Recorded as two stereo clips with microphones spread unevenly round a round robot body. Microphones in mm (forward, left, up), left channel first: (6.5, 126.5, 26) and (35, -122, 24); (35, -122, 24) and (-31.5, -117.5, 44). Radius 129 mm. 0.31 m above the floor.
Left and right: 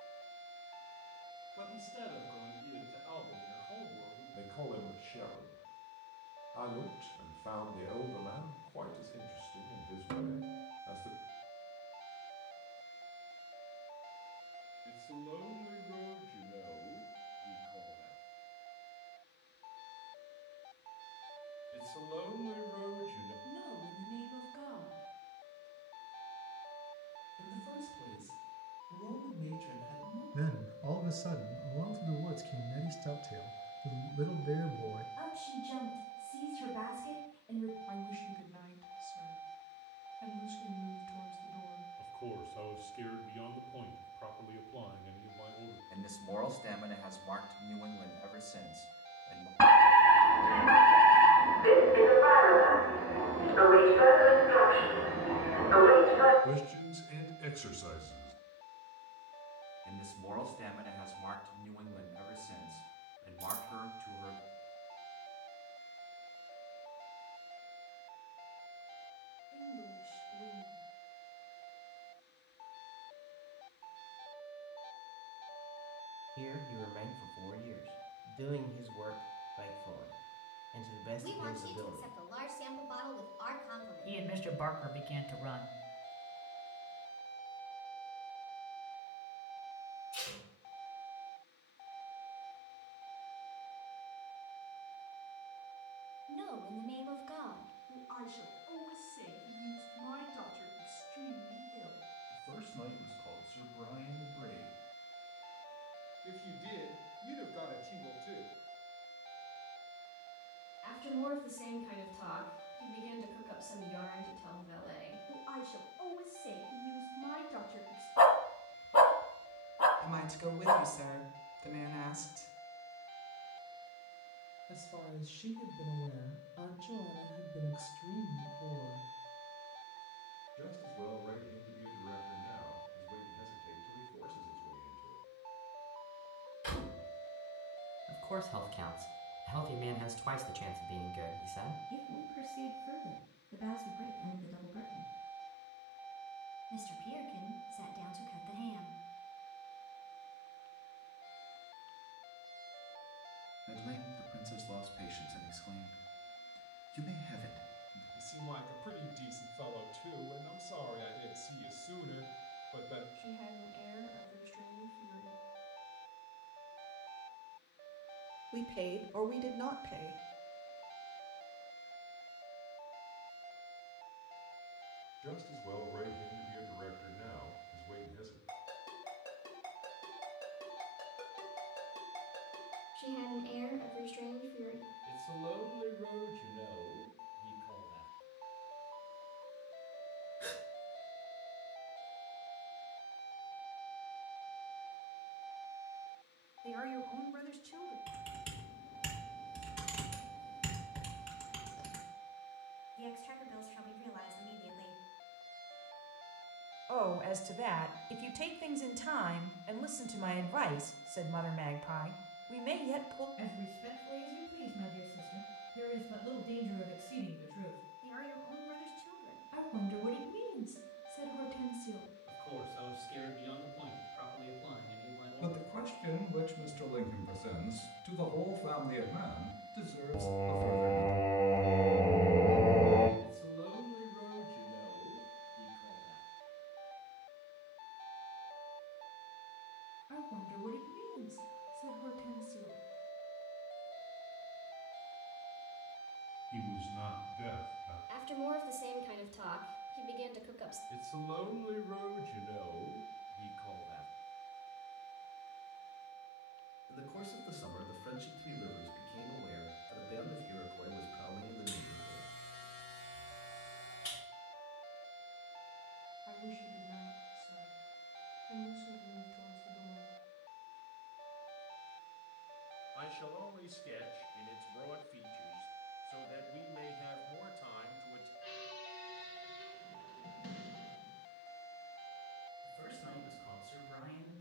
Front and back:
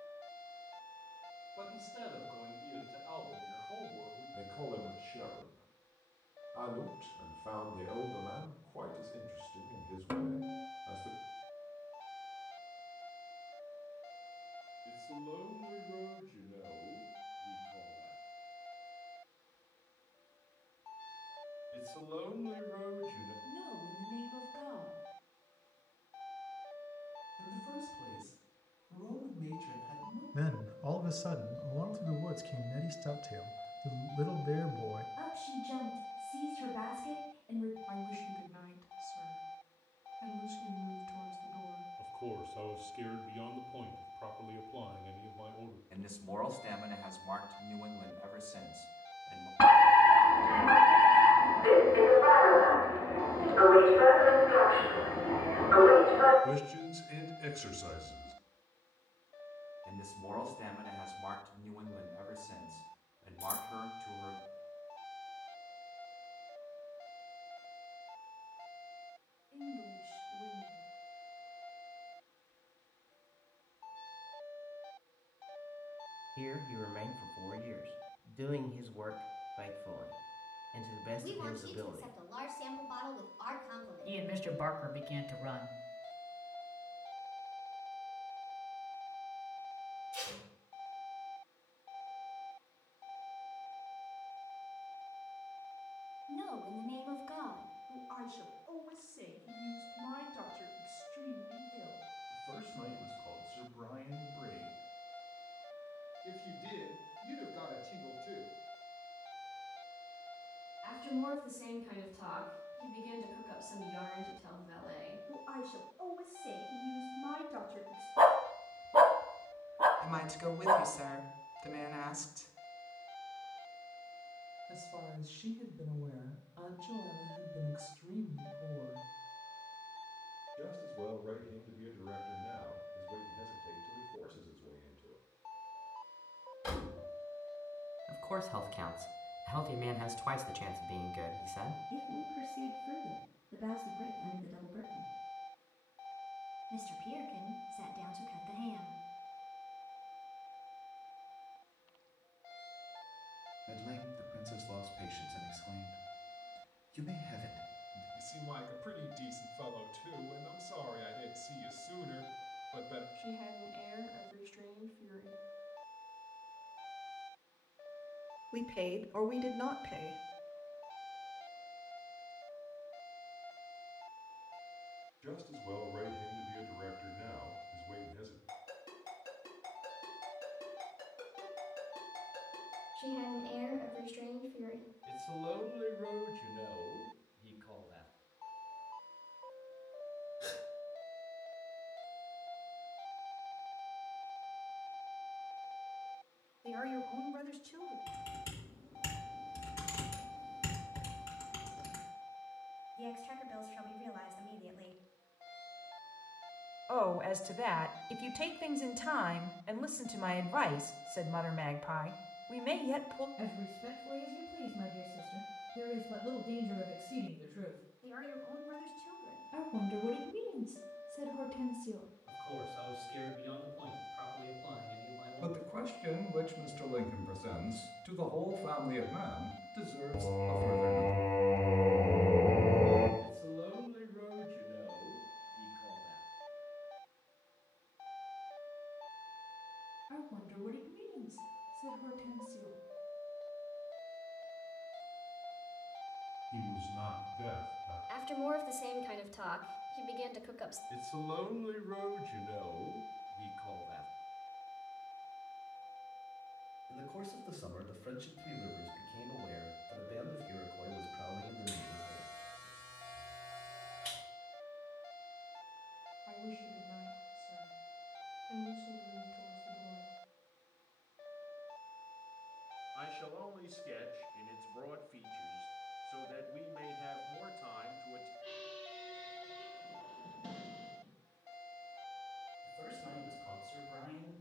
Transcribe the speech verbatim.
But instead of going either to Albany or Holborn, they call him Sherry. I looked and found the older man quite as interesting in his way as the... It's a lonely road, you know, he called out. It's a lonely road, you know. No, in the name of God. In the first place, the Roman matron had no... Then, all of a sudden, along through the woods came Nettie Stubtail, the little bear boy. Up she jumped, seized her basket, and re- I wish you good night, sir. And Lucian moved towards the door. Of course, I was scared beyond the point of properly applying any of my orders. And this moral stamina has marked New England ever since. And this is a fire. Await further instructions. Await further questions and exercises. And this moral stamina has marked New England ever since, and marked her to her... English women. Here he remained for four years, doing his work faithfully, and to the best we of his ability. We want you to accept a large sample bottle with our compliments. He and Mister Barker began to run. No, in the name of God. Who I shall always say he used my daughter extremely ill. The first knight was called Sir Brian Bray. If you did, you'd have got a tingle too. After more of the same kind of talk, he began to cook up some yarn to tell the valet. Who I shall always say he used my daughter extremely... Am I to go with you, sir? The man asked. As far as she had been aware, Aunt Joanna had been extremely poor. Just as well write him to be a director now as wait and hesitate till he forces his way into it. Of course health counts. A healthy man has twice the chance of being good, he said. If we proceed further, the boughs would break under the double burden. Mister Pierkin sat down to cut the ham. At length, the princess lost patience and exclaimed, "You may have it." You seem like a pretty decent fellow, too, and I'm sorry I didn't see you sooner, but that... She had an air of restrained fury. We paid, or we did not pay. Just as well write him to be a director now as wait and hesitate. She had an air of restrained fury. It's a lonely road, you know, he called out. They are your own brother's children. The exchequer bills shall be realized immediately. Oh, as to that, if you take things in time and listen to my advice, said Mother Magpie, we may yet pull... As respectfully as you please, my dear sister. There is but little danger of exceeding the truth. They are your own brother's children. I wonder what it means, said Hortensio. Of course, I was scared beyond the point of properly applying any of my orders. But the question which Mister Lincoln presents to the whole family of man deserves a further note. It's a lonely road, you know, he called out. I wonder what it means, said Hortensio. He was not deaf. After more of the same kind of talk, he began to cook up... It's a lonely road, you know, he called out. In the course of the summer, the French at Three Rivers became aware that a band of Iroquois was prowling in the neighborhood. I wish you good night, sir. And Lucian moved towards the door. I shall only sketch in its broad features so that we may have more time to attend. The first night was called Sir Brian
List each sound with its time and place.
1.6 s a man speaking: 45° left, 5 m; by 4.2 s 55° left, 7.5 m
4.3 s a man speaking: 120° left, 1.4 m
10.1 s a snare drum: 110° right, 0.5 m
14.8 s a man speaking: 10° left, 3.5 m
21.7 s a man speaking: straight ahead, 1.7 m
23.4 s a woman speaking: 60° left, 4 m
27.4 s a woman speaking: 30° left, 3.5 m
30.3 s a man speaking: 80° right, 1.1 m
35.2 s a woman speaking: 20° left, 2 m
37.9 s a woman speaking: 15° left, 2.5 m
42.0 s a man speaking: 155° left, 1.6 m
45.9 s a man speaking: 30° left, 1.2 m
49.6 s a fire alarm: 20° left, 4 m
56.4 s a man speaking: 170° left, 1.2 m
59.9 s a man speaking: 55° left, 3 m
63.4 s scissors: 25° right, 0.7 m
69.5 s a woman speaking: straight ahead, 1.5 m
76.4 s a man speaking: 110° right, 1.0 m
81.2 s a woman speaking: 60° left, 3.5 m
84.0 s a man speaking: 175° left, 1.1 m
90.1 s tape being pulled: 80° left, 4 m
96.3 s a woman speaking: straight ahead, 1.7 m
97.9 s a woman speaking: 70° left, 3.5 m
102.3 s a man speaking: 45° left, 1.3 m
106.2 s a woman speaking: 60° left, 3.5 m
110.8 s a woman speaking: 45° left, 3 m
115.3 s a woman speaking: 120° left, 1.4 m
118.2 s a dog barking: 125° left, 1.2 m
120.0 s a woman speaking: 50° right, 1.5 m
124.7 s a woman speaking: 130° left, 1.1 m
130.6 s a man speaking: 115° left, 3 m
136.6 s a door slam: 85° left, 4.5 m
138.1 s a man speaking: 110° right, 1.3 m
141.9 s a woman speaking: 125° left, 1.7 m
146.7 s a woman speaking: 110° left, 1.8 m
153.7 s a man speaking: 60° left, 1.8 m
158.2 s a man speaking: 145° left, 1.0 m
163.2 s a woman speaking: 145° right, 1.0 m
168.5 s a woman speaking: 90° right, 0.8 m
175.2 s a man speaking: 140° left, 1.4 m
178.5 s a ringtone: 20° left, 3.5 m
182.9 s a woman speaking: 85° left, 3.5 m
185.1 s a man speaking: 80° right, 1.4 m
190.4 s a gasp: 15° left, 1.1 m
196.6 s a woman speaking: 5° left, 1.3 m
198.1 s typing on a keyboard: 10° left, 2 m
203.0 s a woman speaking: 80° left, 3 m
206.9 s a woman speaking: 95° right, 0.9 m
213.4 s a woman speaking: 115° left, 4 m
218.0 s a woman speaking: 75° left, 1.8 m
219.5 s a woman speaking: 115° left, 3.5 m
222.3 s a man speaking: 40° left, 4.5 m
225.4 s a man speaking: 125° left, 1.8 m
230.1 s singing: 25° left, 0.8 m
233.2 s a man speaking: 110° left, 3.5 m
240.1 s a woman speaking: 25° left, 3.5 m
246.5 s a man speaking: 10° left, 4 m
248.1 s a woman speaking: 60° right, 1.1 m
250.9 s a man speaking: 140° right, 0.9 m
256.9 s a man speaking: 80° left, 3.5 m
261.7 s a buzzer: 80° left, 4 m
266.3 s a woman speaking: 80° left, 1.1 m
272.9 s a man speaking: 115° left, 1.4 m
278.4 s a squeak: 125° left, 1.9 m
282.6 s a man speaking: 90° left, 4.5 m